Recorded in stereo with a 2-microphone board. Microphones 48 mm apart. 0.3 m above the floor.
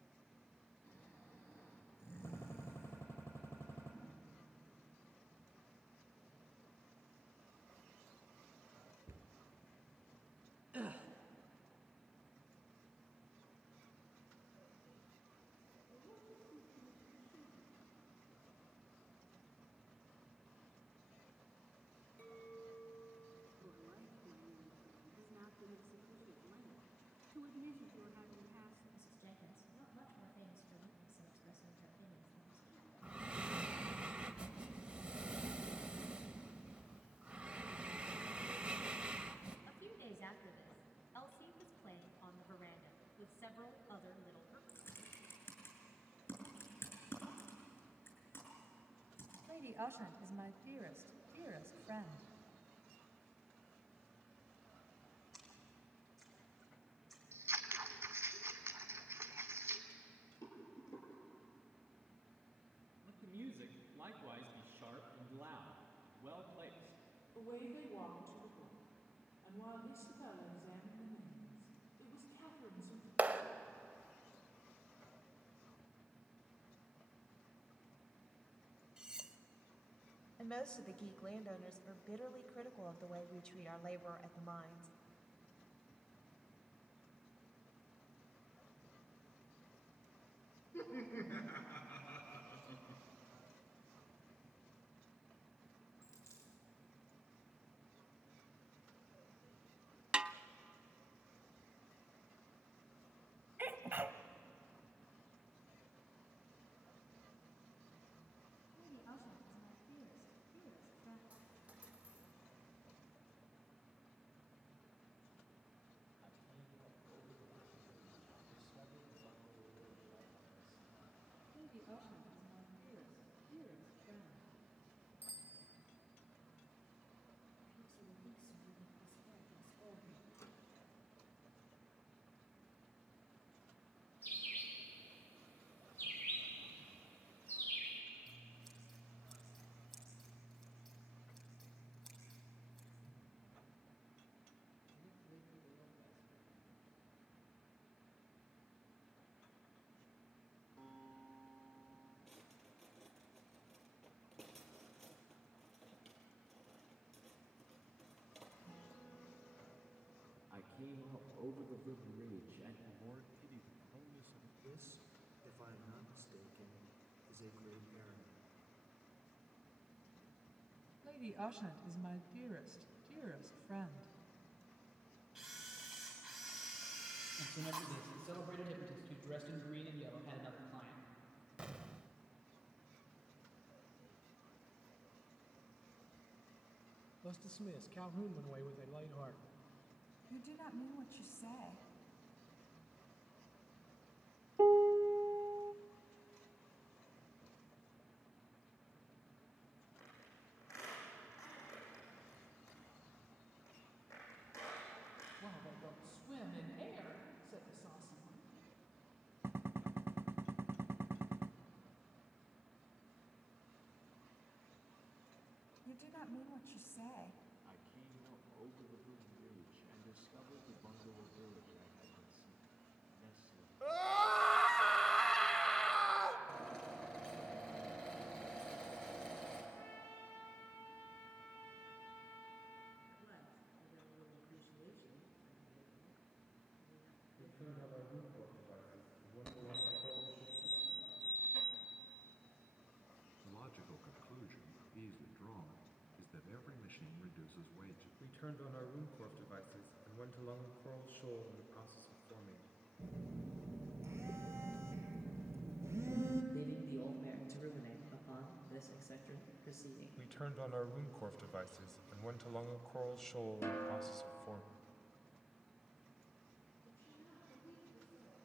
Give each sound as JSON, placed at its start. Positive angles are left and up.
{"t": 0.8, "sound": "snoring", "side_deg": 55, "distance_m": 5.0}
{"t": 2.2, "sound": "a gunshot", "side_deg": 60, "distance_m": 4.0}
{"t": 9.1, "sound": "a cupboard door", "side_deg": -75, "distance_m": 1.7}
{"t": 10.7, "sound": "a gasp", "side_deg": -30, "distance_m": 1.7}
{"t": 15.9, "sound": "a man speaking", "side_deg": 60, "distance_m": 8.5}
{"t": 22.2, "sound": "a clink", "side_deg": 30, "distance_m": 3.5}
{"t": 23.6, "sound": "a woman speaking", "side_deg": -50, "distance_m": 3.5}
{"t": 28.9, "sound": "a woman speaking", "side_deg": 55, "distance_m": 4.5}
{"t": 33.0, "sound": "breathing", "side_deg": -20, "distance_m": 1.5}
{"t": 39.7, "sound": "a woman speaking", "side_deg": 60, "distance_m": 3.0}
{"t": 44.7, "sound": "typing on a keyboard", "side_deg": 55, "distance_m": 5.5}
{"t": 49.5, "sound": "a woman speaking", "side_deg": -55, "distance_m": 1.6}
{"t": 55.3, "sound": "a splash", "side_deg": 5, "distance_m": 5.5}
{"t": 57.3, "sound": "scissors", "side_deg": -55, "distance_m": 2.0}
{"t": 60.4, "sound": "a rattle", "side_deg": 80, "distance_m": 6.0}
{"t": 63.0, "sound": "a man speaking", "side_deg": -40, "distance_m": 3.0}
{"t": 67.3, "sound": "a woman speaking", "side_deg": 75, "distance_m": 7.5}
{"t": 73.2, "sound": "a clap", "side_deg": -30, "distance_m": 1.2}
{"t": 79.0, "sound": "cutlery clinking", "side_deg": -15, "distance_m": 1.0}
{"t": 80.4, "sound": "a woman speaking", "side_deg": 20, "distance_m": 1.6}
{"t": 90.7, "sound": "laughter", "side_deg": 60, "distance_m": 3.0}
{"t": 96.0, "sound": "a dropped coin", "side_deg": 80, "distance_m": 4.5}
{"t": 100.1, "sound": "a snare drum", "side_deg": -20, "distance_m": 0.6}
{"t": 103.6, "sound": "a sneeze", "side_deg": -40, "distance_m": 1.3}
{"t": 108.8, "sound": "a woman speaking", "side_deg": 65, "distance_m": 3.5}
{"t": 111.3, "sound": "a dropped coin", "side_deg": -25, "distance_m": 4.0}
{"t": 116.2, "sound": "a man speaking", "side_deg": 5, "distance_m": 8.5}
{"t": 121.5, "sound": "a woman speaking", "side_deg": 10, "distance_m": 4.5}
{"t": 125.2, "sound": "a bicycle bell", "side_deg": 45, "distance_m": 5.0}
{"t": 127.7, "sound": "a woman speaking", "side_deg": 20, "distance_m": 7.0}
{"t": 130.3, "sound": "a microwave", "side_deg": 70, "distance_m": 1.8}
{"t": 134.2, "sound": "a bird", "side_deg": 40, "distance_m": 4.5}
{"t": 138.3, "sound": "scissors", "side_deg": 5, "distance_m": 8.5}
{"t": 144.9, "sound": "a man speaking", "side_deg": 65, "distance_m": 6.5}
{"t": 150.8, "sound": "a guitar", "side_deg": 20, "distance_m": 5.0}
{"t": 152.3, "sound": "a drawer", "side_deg": 5, "distance_m": 4.0}
{"t": 158.6, "sound": "a guitar", "side_deg": 40, "distance_m": 9.5}
{"t": 160.5, "sound": "a man speaking", "side_deg": -30, "distance_m": 3.0}
{"t": 162.8, "sound": "a man speaking", "side_deg": -40, "distance_m": 1.2}
{"t": 164.6, "sound": "a man speaking", "side_deg": -55, "distance_m": 3.0}
{"t": 171.0, "sound": "a woman speaking", "side_deg": -15, "distance_m": 1.6}
{"t": 175.3, "sound": "a camera shutter", "side_deg": -5, "distance_m": 6.5}
{"t": 177.4, "sound": "a man speaking", "side_deg": 20, "distance_m": 7.0}
{"t": 181.6, "sound": "an explosion", "side_deg": -20, "distance_m": 0.6}
{"t": 187.2, "sound": "a man speaking", "side_deg": 20, "distance_m": 1.0}
{"t": 190.3, "sound": "a woman speaking", "side_deg": 55, "distance_m": 2.5}
{"t": 194.6, "sound": "a piano", "side_deg": -65, "distance_m": 2.0}
{"t": 200.0, "sound": "a squeak", "side_deg": 85, "distance_m": 8.5}
{"t": 205.4, "sound": "a woman speaking", "side_deg": 15, "distance_m": 8.5}
{"t": 209.4, "sound": "a gunshot", "side_deg": -55, "distance_m": 0.6}
{"t": 215.8, "sound": "a woman speaking", "side_deg": 55, "distance_m": 1.8}
{"t": 217.7, "sound": "a man speaking", "side_deg": -25, "distance_m": 3.0}
{"t": 223.8, "sound": "a scream", "side_deg": 10, "distance_m": 1.3}
{"t": 226.5, "sound": "a drill", "side_deg": 15, "distance_m": 6.0}
{"t": 229.7, "sound": "a trumpet", "side_deg": 70, "distance_m": 7.0}
{"t": 233.1, "sound": "a woman speaking", "side_deg": 50, "distance_m": 5.0}
{"t": 237.4, "sound": "a man speaking", "side_deg": 55, "distance_m": 5.0}
{"t": 239.5, "sound": "a fire alarm", "side_deg": 20, "distance_m": 2.0}
{"t": 243.4, "sound": "a man speaking", "side_deg": 35, "distance_m": 2.5}
{"t": 248.2, "sound": "a man speaking", "side_deg": 40, "distance_m": 3.0}
{"t": 253.0, "sound": "a phone buzzing", "side_deg": -60, "distance_m": 3.0}
{"t": 256.5, "sound": "a man speaking", "side_deg": 70, "distance_m": 5.0}
{"t": 260.2, "sound": "a man speaking", "side_deg": 10, "distance_m": 1.3}
{"t": 263.6, "sound": "a snare drum", "side_deg": 65, "distance_m": 3.0}
{"t": 266.8, "sound": "a woman speaking", "side_deg": 70, "distance_m": 6.0}